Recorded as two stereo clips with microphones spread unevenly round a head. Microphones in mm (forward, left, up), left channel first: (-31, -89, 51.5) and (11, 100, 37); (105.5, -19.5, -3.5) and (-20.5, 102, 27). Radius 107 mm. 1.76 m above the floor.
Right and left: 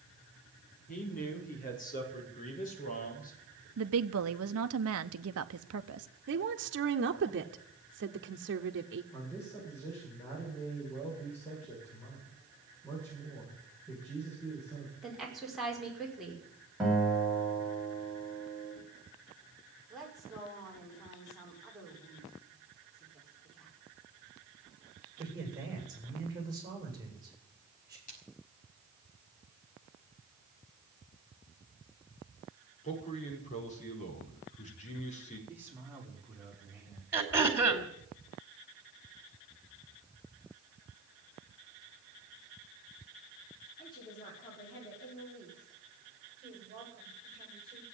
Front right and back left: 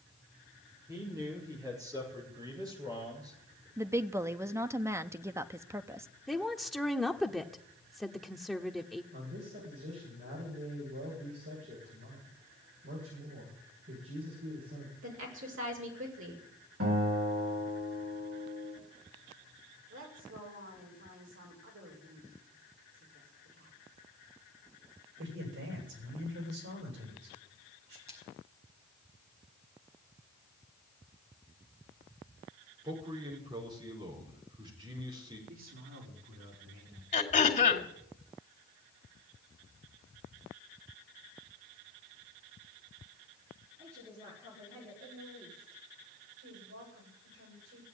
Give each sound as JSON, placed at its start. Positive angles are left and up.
{"t": 0.9, "sound": "a man speaking", "azimuth_deg": -150, "distance_m": 4.5}
{"t": 3.8, "sound": "a woman speaking", "azimuth_deg": 70, "distance_m": 0.8}
{"t": 6.3, "sound": "a woman speaking", "azimuth_deg": 45, "distance_m": 0.9}
{"t": 9.1, "sound": "a man speaking", "azimuth_deg": 180, "distance_m": 7.0}
{"t": 15.0, "sound": "a woman speaking", "azimuth_deg": 165, "distance_m": 5.0}
{"t": 16.8, "sound": "a guitar", "azimuth_deg": 165, "distance_m": 8.0}
{"t": 19.9, "sound": "a woman speaking", "azimuth_deg": 170, "distance_m": 6.0}
{"t": 25.2, "sound": "a man speaking", "azimuth_deg": 150, "distance_m": 8.5}
{"t": 28.1, "sound": "a splash", "azimuth_deg": -150, "distance_m": 5.5}
{"t": 32.8, "sound": "a man speaking", "azimuth_deg": -155, "distance_m": 5.0}
{"t": 35.5, "sound": "a man speaking", "azimuth_deg": 160, "distance_m": 5.5}
{"t": 37.1, "sound": "throat clearing", "azimuth_deg": 0, "distance_m": 2.0}
{"t": 43.8, "sound": "a woman speaking", "azimuth_deg": -170, "distance_m": 5.5}
{"t": 46.4, "sound": "a woman speaking", "azimuth_deg": 150, "distance_m": 8.5}